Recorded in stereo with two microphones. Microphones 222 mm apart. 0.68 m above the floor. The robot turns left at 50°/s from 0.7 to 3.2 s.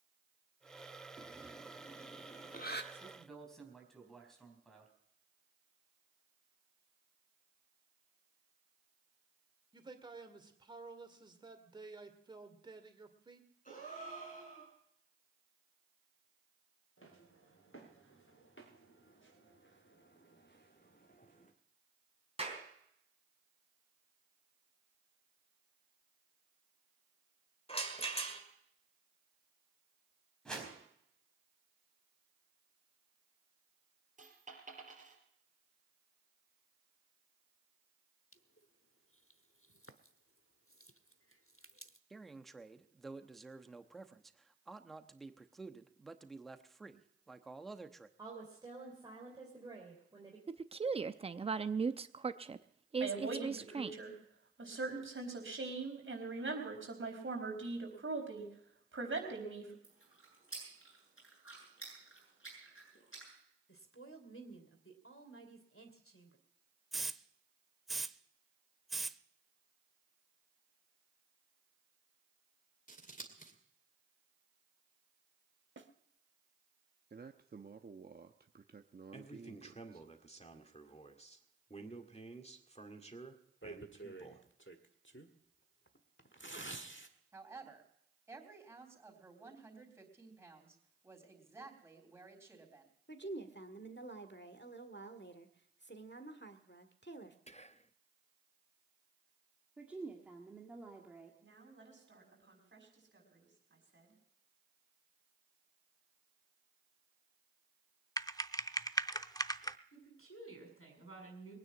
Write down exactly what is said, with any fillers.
Smoke envelops him like to a black storm cloud. You think I am as powerless as that day I fell dead at your feet? Carrying trade, though it deserves no preference, ought not to be precluded, but to be left free, like all other trade. All was still and silent as the grave when they... The peculiar thing about a newt's courtship is its restraint. A certain sense of shame and the remembrance of my former deed of cruelty, preventing me from... The spoiled minion of the Almighty's antechamber. Enact the model law to protect non Everything trembled at the sound of her voice. Window panes, furniture, and people. Take two. However, every ounce of her one hundred fifteen pounds was exactly where it should have been. Virginia found them in the library a little while later, sitting on the hearthrug. Taylor. Virginia found them in the library. Now let us start upon fresh discoveries, I said. The peculiar thing about a new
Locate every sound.
1.2 s breathing: 20° right (ahead or behind), 1.2 m; by 2.8 s 50° left (ahead or behind), 1.2 m
2.9 s a man speaking: 15° right (ahead or behind), 4 m; by 4.9 s centre (ahead or behind), 4 m
9.7 s a man speaking: 20° right (ahead or behind), 2 m
13.7 s a gasp: 35° left (ahead or behind), 7 m
17.0 s footsteps: 70° left (ahead or behind), 5.5 m; by 21.5 s 35° left (ahead or behind), 2.5 m
22.4 s a clap: 30° right (ahead or behind), 3.5 m
27.7 s a rattle: 25° left (ahead or behind), 2 m
30.4 s a whoosh: 5° left (ahead or behind), 4.5 m
34.2 s a dropped coin: 35° right (ahead or behind), 5.5 m
38.3 s crushing: 75° left (ahead or behind), 0.8 m
42.1 s a man speaking: centre (ahead or behind), 1.0 m
48.2 s a woman speaking: 20° right (ahead or behind), 3.5 m
50.5 s a woman speaking: 25° right (ahead or behind), 0.6 m
53.0 s a woman speaking: 65° right (ahead or behind), 4.5 m
59.8 s chewing: 65° left (ahead or behind), 8 m
63.7 s a woman speaking: 70° left (ahead or behind), 3 m
66.9 s a hiss: centre (ahead or behind), 0.5 m
72.9 s scissors: 40° left (ahead or behind), 2.5 m
75.8 s a snare drum: 55° right (ahead or behind), 1.1 m
77.1 s a man speaking: 45° right (ahead or behind), 0.7 m
79.1 s a man speaking: 30° left (ahead or behind), 2 m
83.6 s tearing paper: 60° left (ahead or behind), 1.3 m
87.3 s a woman speaking: 10° right (ahead or behind), 3.5 m
93.1 s a woman speaking: 55° left (ahead or behind), 1.6 m
97.5 s whispering: 30° left (ahead or behind), 0.6 m
99.8 s a woman speaking: 5° right (ahead or behind), 1.8 m
101.4 s a woman speaking: 55° right (ahead or behind), 6 m
108.2 s typing on a keyboard: 15° left (ahead or behind), 0.5 m
109.9 s a woman speaking: 75° left (ahead or behind), 6 m